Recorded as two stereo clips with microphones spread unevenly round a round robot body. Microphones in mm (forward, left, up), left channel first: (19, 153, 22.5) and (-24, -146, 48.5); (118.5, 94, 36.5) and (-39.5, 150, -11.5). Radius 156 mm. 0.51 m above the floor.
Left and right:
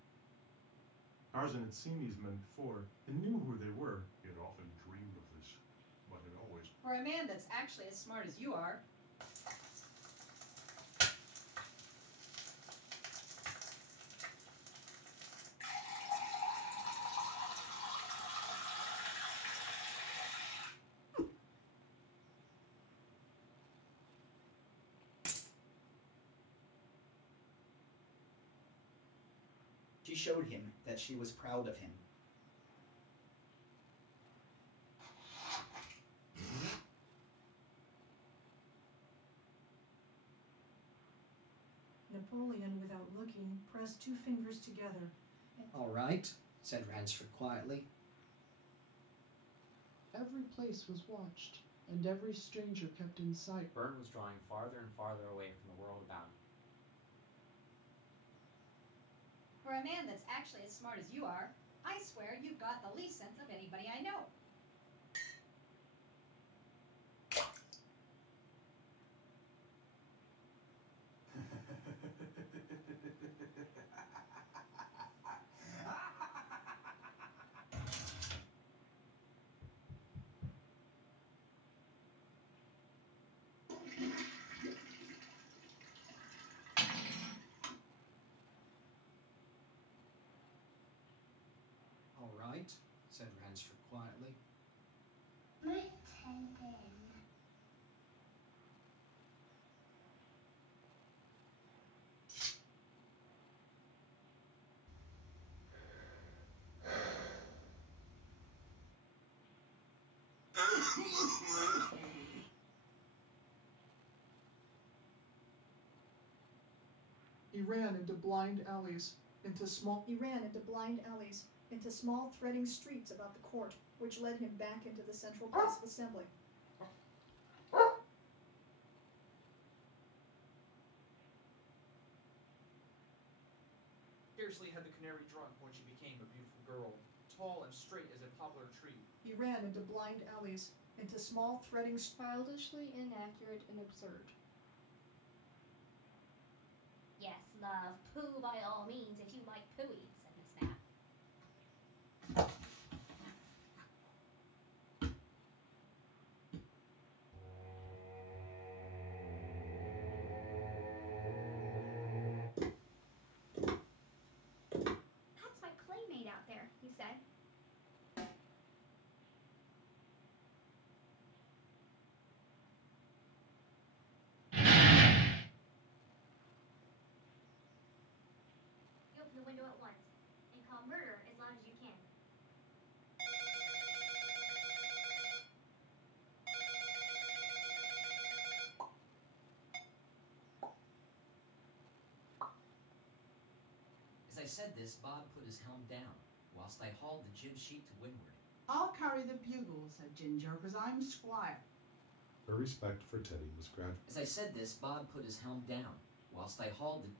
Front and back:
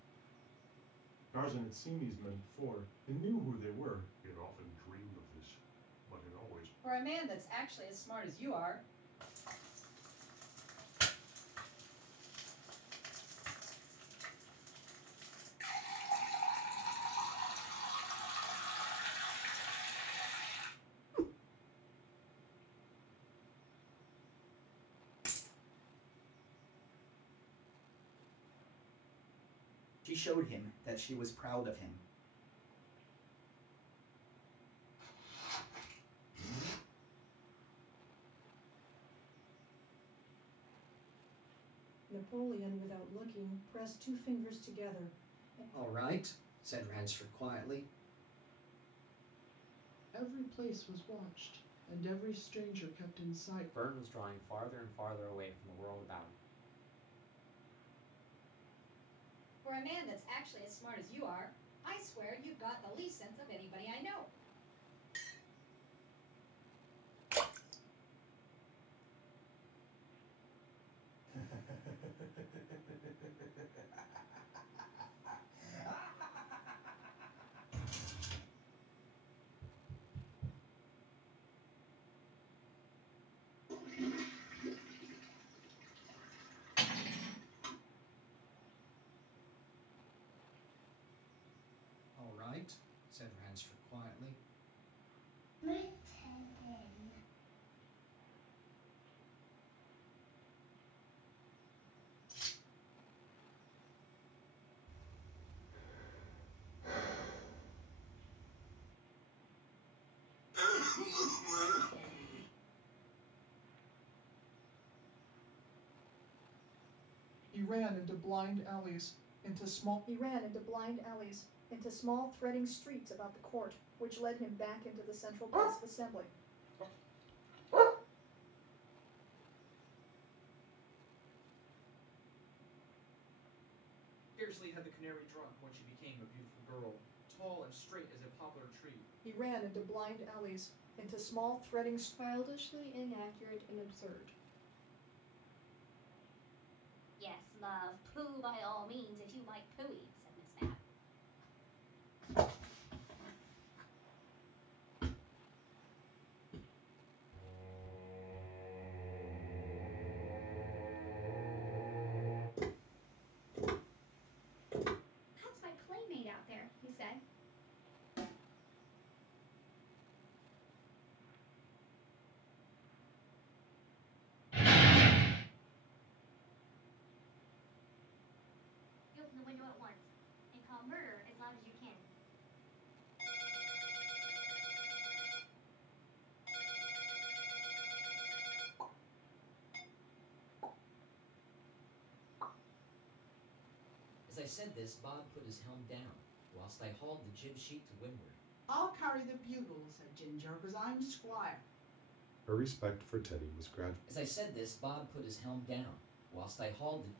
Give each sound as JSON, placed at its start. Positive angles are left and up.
{"t": 1.3, "sound": "a man speaking", "azimuth_deg": -65, "distance_m": 1.2}
{"t": 4.2, "sound": "a man speaking", "azimuth_deg": -120, "distance_m": 1.2}
{"t": 6.8, "sound": "a woman speaking", "azimuth_deg": -80, "distance_m": 1.8}
{"t": 9.2, "sound": "frying", "azimuth_deg": -100, "distance_m": 1.1}
{"t": 15.6, "sound": "a running tap", "azimuth_deg": 15, "distance_m": 0.8}
{"t": 21.1, "sound": "a cat meowing", "azimuth_deg": -75, "distance_m": 0.5}
{"t": 25.2, "sound": "a dropped coin", "azimuth_deg": -40, "distance_m": 0.5}
{"t": 30.1, "sound": "a man speaking", "azimuth_deg": 75, "distance_m": 0.9}
{"t": 35.0, "sound": "a zipper", "azimuth_deg": -10, "distance_m": 1.5}
{"t": 36.3, "sound": "a zipper", "azimuth_deg": -35, "distance_m": 1.0}
{"t": 42.1, "sound": "a woman speaking", "azimuth_deg": -80, "distance_m": 1.5}
{"t": 45.7, "sound": "a man speaking", "azimuth_deg": -50, "distance_m": 0.7}
{"t": 50.1, "sound": "a woman speaking", "azimuth_deg": -30, "distance_m": 0.7}
{"t": 53.8, "sound": "a man speaking", "azimuth_deg": 60, "distance_m": 0.8}
{"t": 59.6, "sound": "a woman speaking", "azimuth_deg": -55, "distance_m": 1.3}
{"t": 65.1, "sound": "a clink", "azimuth_deg": -20, "distance_m": 1.1}
{"t": 67.3, "sound": "a splash", "azimuth_deg": 110, "distance_m": 0.5}
{"t": 71.3, "sound": "laughter", "azimuth_deg": -80, "distance_m": 1.7}
{"t": 77.7, "sound": "a drawer", "azimuth_deg": -80, "distance_m": 1.2}
{"t": 79.6, "sound": "knocking", "azimuth_deg": -65, "distance_m": 1.8}
{"t": 83.7, "sound": "a toilet flushing", "azimuth_deg": -110, "distance_m": 0.8}
{"t": 86.8, "sound": "cutlery clinking", "azimuth_deg": -60, "distance_m": 1.4}
{"t": 92.2, "sound": "a man speaking", "azimuth_deg": -90, "distance_m": 1.6}
{"t": 95.6, "sound": "a child speaking", "azimuth_deg": -65, "distance_m": 1.7}
{"t": 102.3, "sound": "keys jangling", "azimuth_deg": -85, "distance_m": 1.3}
{"t": 104.9, "sound": "breathing", "azimuth_deg": -70, "distance_m": 1.5}
{"t": 110.5, "sound": "a cough", "azimuth_deg": -50, "distance_m": 1.0}
{"t": 117.5, "sound": "a woman speaking", "azimuth_deg": -85, "distance_m": 1.8}
{"t": 120.1, "sound": "a woman speaking", "azimuth_deg": -70, "distance_m": 1.6}
{"t": 125.5, "sound": "a dog barking", "azimuth_deg": 100, "distance_m": 0.5}
{"t": 134.4, "sound": "a man speaking", "azimuth_deg": -15, "distance_m": 1.1}
{"t": 139.2, "sound": "a woman speaking", "azimuth_deg": -70, "distance_m": 1.0}
{"t": 142.2, "sound": "a woman speaking", "azimuth_deg": 30, "distance_m": 0.7}
{"t": 147.2, "sound": "a woman speaking", "azimuth_deg": -145, "distance_m": 0.9}
{"t": 150.6, "sound": "a thud", "azimuth_deg": -70, "distance_m": 0.8}
{"t": 157.3, "sound": "singing", "azimuth_deg": -30, "distance_m": 1.4}
{"t": 162.6, "sound": "tapping", "azimuth_deg": -95, "distance_m": 1.2}
{"t": 165.4, "sound": "a woman speaking", "azimuth_deg": -10, "distance_m": 0.9}
{"t": 168.2, "sound": "a snare drum", "azimuth_deg": 0, "distance_m": 1.0}
{"t": 174.5, "sound": "a door slam", "azimuth_deg": -55, "distance_m": 1.2}
{"t": 179.1, "sound": "a woman speaking", "azimuth_deg": -75, "distance_m": 1.7}
{"t": 183.2, "sound": "a ringtone", "azimuth_deg": -65, "distance_m": 1.4}
{"t": 188.8, "sound": "a pop", "azimuth_deg": -105, "distance_m": 0.8}
{"t": 194.3, "sound": "a man speaking", "azimuth_deg": -65, "distance_m": 1.9}
{"t": 198.7, "sound": "a woman speaking", "azimuth_deg": -50, "distance_m": 1.0}
{"t": 202.5, "sound": "a man speaking", "azimuth_deg": 105, "distance_m": 0.7}
{"t": 204.1, "sound": "a man speaking", "azimuth_deg": -80, "distance_m": 1.7}